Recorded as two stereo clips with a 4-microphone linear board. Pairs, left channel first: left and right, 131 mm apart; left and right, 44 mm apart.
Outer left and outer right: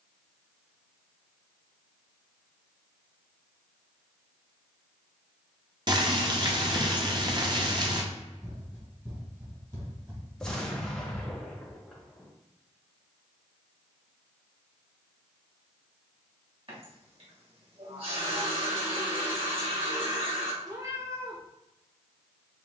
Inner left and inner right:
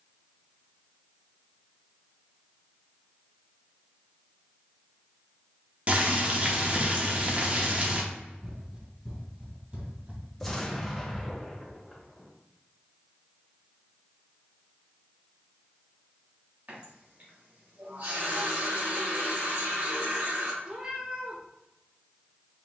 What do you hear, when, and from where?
5.9 s boiling: 35° right (ahead or behind), 0.8 m
8.1 s running footsteps: centre (ahead or behind), 1.7 m; by 11.3 s 45° right (ahead or behind), 3.5 m
10.4 s an explosion: 5° left (ahead or behind), 0.9 m
16.7 s a running tap: 50° right (ahead or behind), 1.9 m
20.6 s a cat meowing: 25° right (ahead or behind), 1.4 m